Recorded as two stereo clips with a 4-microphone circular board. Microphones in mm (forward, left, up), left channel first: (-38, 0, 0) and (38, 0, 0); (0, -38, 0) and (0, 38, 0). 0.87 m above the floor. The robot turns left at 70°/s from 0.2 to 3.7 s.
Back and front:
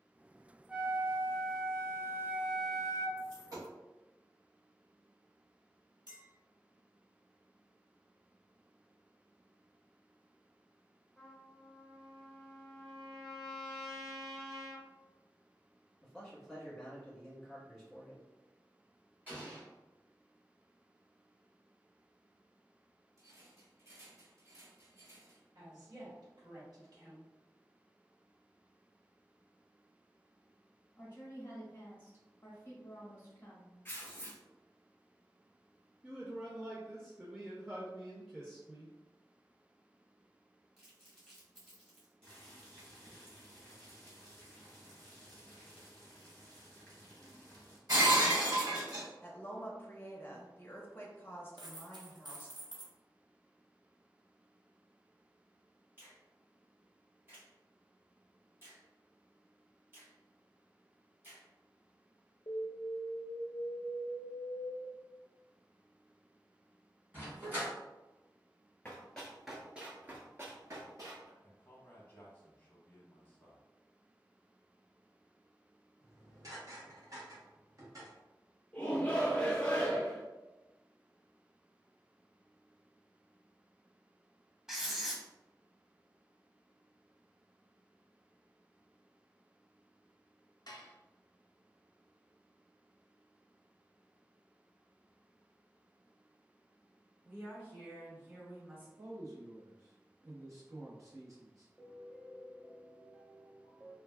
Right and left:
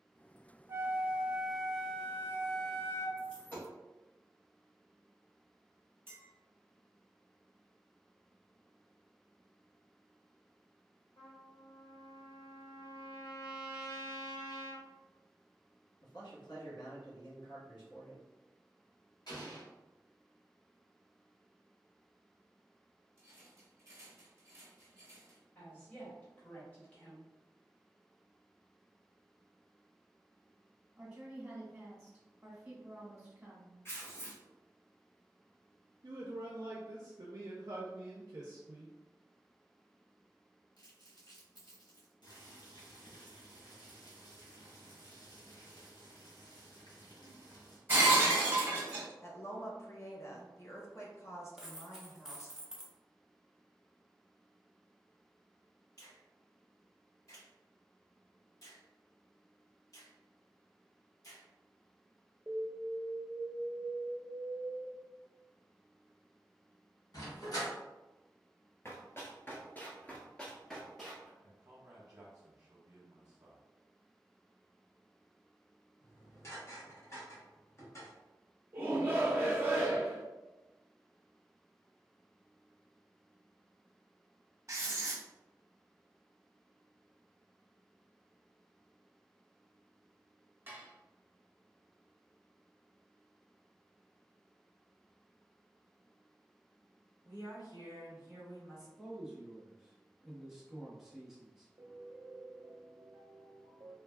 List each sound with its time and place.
0.7 s a flute: 65° left, 0.5 m; by 3.1 s 100° right, 0.5 m
3.2 s a dropped coin: 5° right, 1.6 m; by 3.7 s 45° right, 1.6 m
6.1 s a clink: 35° left, 1.2 m
11.2 s a trumpet: 90° right, 0.9 m
16.0 s a man speaking: 85° right, 1.8 m
19.3 s an explosion: 65° right, 1.7 m
23.2 s a rattle: 40° left, 1.4 m
25.6 s a woman speaking: 20° right, 1.6 m
31.0 s a woman speaking: 150° left, 0.9 m
33.9 s tearing paper: 125° right, 1.0 m
36.0 s a man speaking: 65° left, 0.5 m
40.8 s crumpling: 85° right, 1.5 m
42.2 s boiling: 95° right, 1.1 m
47.9 s breaking glass: 30° left, 1.4 m
49.2 s a woman speaking: 125° right, 0.7 m
51.6 s a dropped coin: 10° left, 0.6 m
56.0 s a finger snap: 55° right, 1.7 m
62.5 s an alarm: 160° left, 0.5 m
67.1 s a dog barking: 65° right, 1.7 m
68.8 s running footsteps: 115° right, 1.0 m; by 71.3 s 5° left, 1.2 m
71.4 s a man speaking: 125° left, 0.7 m
76.0 s dishes clattering: 40° right, 1.0 m
78.7 s a shout: 120° left, 0.5 m
84.7 s writing: 85° left, 0.8 m
90.7 s dishes clattering: 155° left, 0.6 m
97.2 s a woman speaking: 55° right, 1.8 m
99.0 s a man speaking: 5° left, 0.9 m
101.8 s a piano: 85° left, 0.6 m